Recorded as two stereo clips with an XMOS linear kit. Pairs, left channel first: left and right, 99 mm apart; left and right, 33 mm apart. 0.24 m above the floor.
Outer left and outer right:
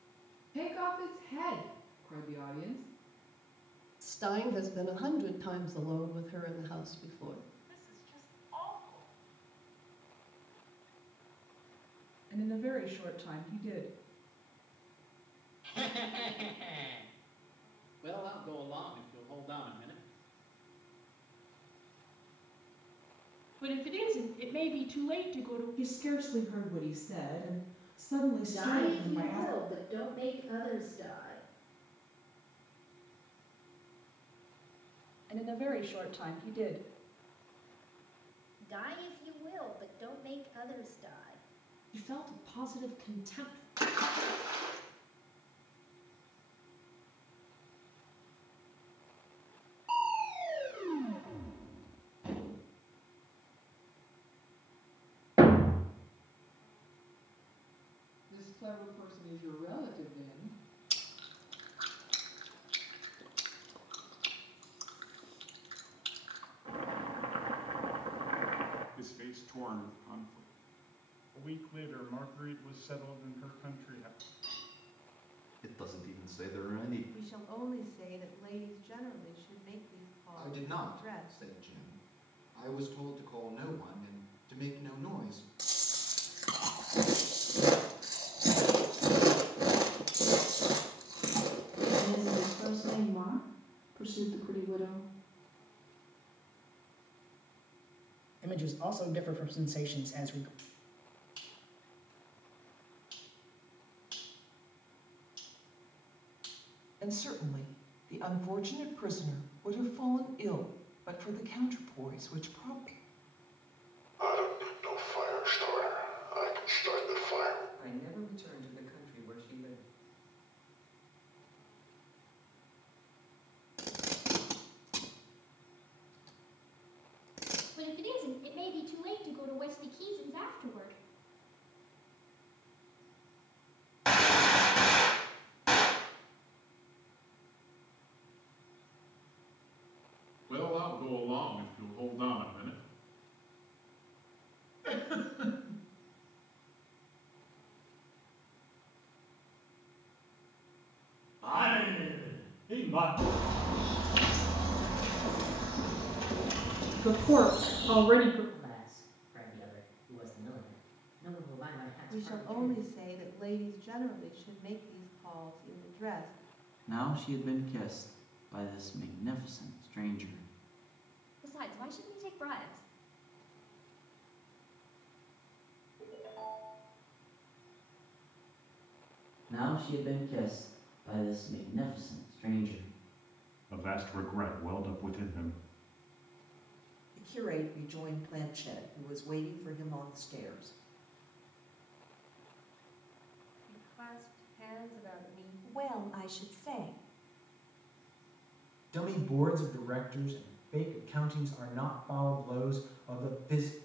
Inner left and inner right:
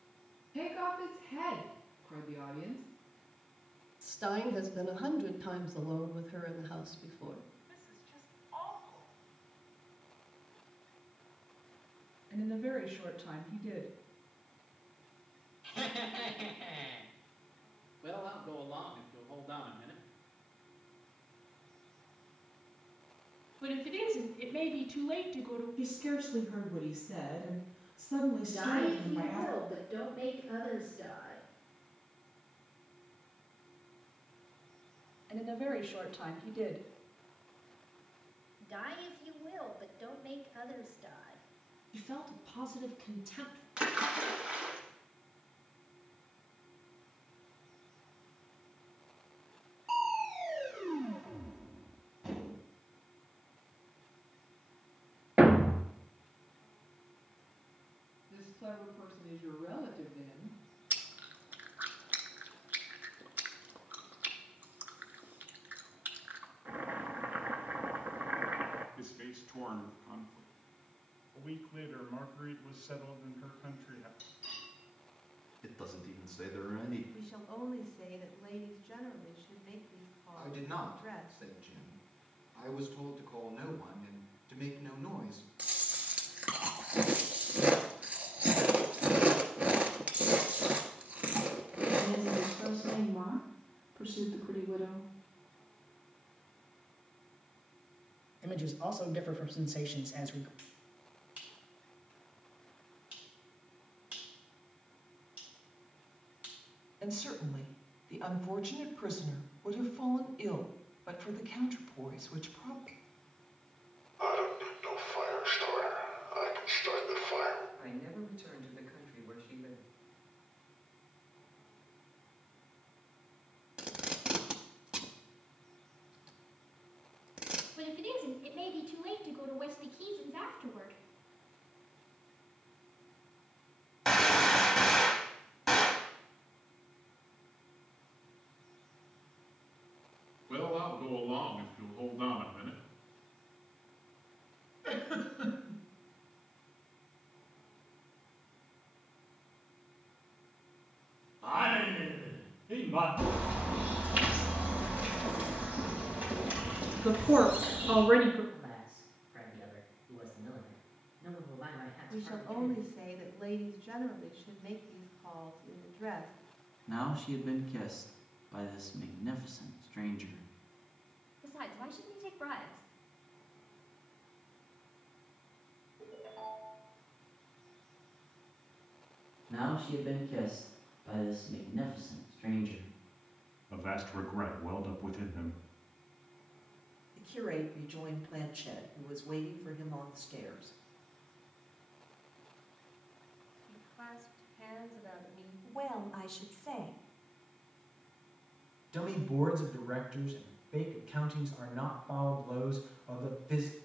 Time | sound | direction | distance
0.5 | a woman speaking | 20° right (ahead or behind) | 3.5 m
4.0 | a woman speaking | 30° right (ahead or behind) | 1.1 m
7.7 | a woman speaking | 35° right (ahead or behind) | 1.6 m
12.3 | a woman speaking | 25° right (ahead or behind) | 3 m
15.6 | laughter | 10° right (ahead or behind) | 1.1 m
18.0 | a man speaking | 55° right (ahead or behind) | 3 m
23.6 | a woman speaking | 15° right (ahead or behind) | 1.5 m
25.8 | a woman speaking | 30° right (ahead or behind) | 4 m
28.4 | a woman speaking | 50° right (ahead or behind) | 3 m
35.3 | a woman speaking | 15° right (ahead or behind) | 1.1 m
38.6 | a woman speaking | 30° right (ahead or behind) | 1.1 m
41.9 | a woman speaking | 25° right (ahead or behind) | 3 m
43.8 | a splash | 40° right (ahead or behind) | 1.9 m
49.9 | crushing | 10° right (ahead or behind) | 0.5 m
55.4 | a thud | 45° right (ahead or behind) | 0.8 m
58.3 | a woman speaking | 50° right (ahead or behind) | 3 m
60.9 | chewing | 85° right | 0.6 m
66.7 | boiling | 75° right (ahead or behind) | 0.6 m
69.0 | a man speaking | 30° right (ahead or behind) | 1.7 m
71.3 | a man speaking | 15° right (ahead or behind) | 1.1 m
74.2 | cutlery clinking | 55° right (ahead or behind) | 3 m
75.6 | a man speaking | 5° right (ahead or behind) | 1.4 m
77.1 | a woman speaking | centre (ahead or behind) | 1.5 m
80.4 | a man speaking | 55° right (ahead or behind) | 2.0 m
85.6 | chewing | 45° right (ahead or behind) | 0.7 m
92.0 | a woman speaking | 65° right (ahead or behind) | 4 m
98.4 | a man speaking | 20° right (ahead or behind) | 1.0 m
100.6 | a finger snap | 55° right (ahead or behind) | 2.5 m
107.0 | a woman speaking | 25° right (ahead or behind) | 1.3 m
112.9 | a squeak | 25° right (ahead or behind) | 1.0 m
114.2 | laughter | 40° right (ahead or behind) | 1.8 m
117.8 | a man speaking | 60° right (ahead or behind) | 3 m
123.8 | tape being pulled | 30° right (ahead or behind) | 0.6 m
127.8 | a woman speaking | 50° right (ahead or behind) | 1.9 m
134.1 | a gunshot | 5° left (ahead or behind) | 0.7 m
140.5 | a man speaking | 50° right (ahead or behind) | 2.5 m
144.8 | a giggle | 5° left (ahead or behind) | 1.6 m
151.4 | singing | 60° right (ahead or behind) | 3 m
153.2 | a bird | 70° right (ahead or behind) | 3 m
157.0 | a woman speaking | 50° right (ahead or behind) | 3 m
158.5 | a man speaking | 45° right (ahead or behind) | 2.0 m
162.1 | a woman speaking | 30° right (ahead or behind) | 1.4 m
166.9 | a man speaking | 15° right (ahead or behind) | 1.9 m
171.4 | a woman speaking | 35° right (ahead or behind) | 1.7 m
176.0 | a ringtone | 25° right (ahead or behind) | 3 m
179.5 | a man speaking | 40° right (ahead or behind) | 3 m
183.7 | a man speaking | 20° right (ahead or behind) | 2 m
187.2 | a woman speaking | 45° right (ahead or behind) | 2.5 m
193.7 | a woman speaking | 15° right (ahead or behind) | 1.7 m
195.6 | a woman speaking | 5° left (ahead or behind) | 1.0 m
198.9 | a man speaking | 25° right (ahead or behind) | 1.2 m